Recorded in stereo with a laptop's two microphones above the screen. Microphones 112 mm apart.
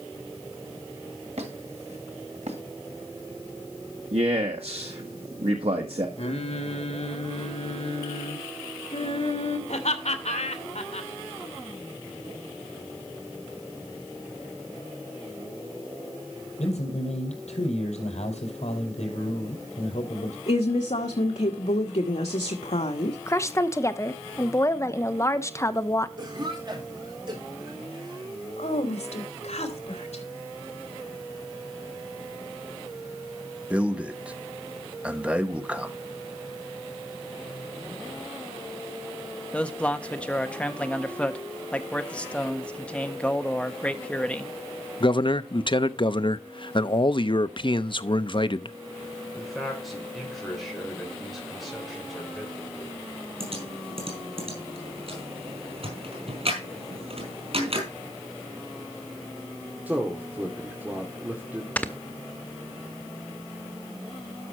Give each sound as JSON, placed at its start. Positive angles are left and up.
{"t": 1.4, "sound": "a squeak", "side_deg": -80, "distance_m": 2.0}
{"t": 4.1, "sound": "a man speaking", "side_deg": -60, "distance_m": 1.4}
{"t": 6.2, "sound": "singing", "side_deg": 70, "distance_m": 1.8}
{"t": 9.7, "sound": "laughter", "side_deg": 80, "distance_m": 1.9}
{"t": 16.6, "sound": "a man speaking", "side_deg": 80, "distance_m": 5.0}
{"t": 20.5, "sound": "a woman speaking", "side_deg": 80, "distance_m": 1.2}
{"t": 23.3, "sound": "a woman speaking", "side_deg": 25, "distance_m": 0.9}
{"t": 26.2, "sound": "a cough", "side_deg": -40, "distance_m": 3.5}
{"t": 28.6, "sound": "a woman speaking", "side_deg": 75, "distance_m": 3.0}
{"t": 33.7, "sound": "a man speaking", "side_deg": -10, "distance_m": 1.4}
{"t": 39.5, "sound": "a man speaking", "side_deg": 10, "distance_m": 1.3}
{"t": 45.0, "sound": "a man speaking", "side_deg": 45, "distance_m": 0.7}
{"t": 49.3, "sound": "a man speaking", "side_deg": 0, "distance_m": 4.0}
{"t": 53.4, "sound": "typing on a keyboard", "side_deg": -60, "distance_m": 4.5}
{"t": 59.9, "sound": "a man speaking", "side_deg": -15, "distance_m": 2.0}
{"t": 61.8, "sound": "snoring", "side_deg": 15, "distance_m": 0.7}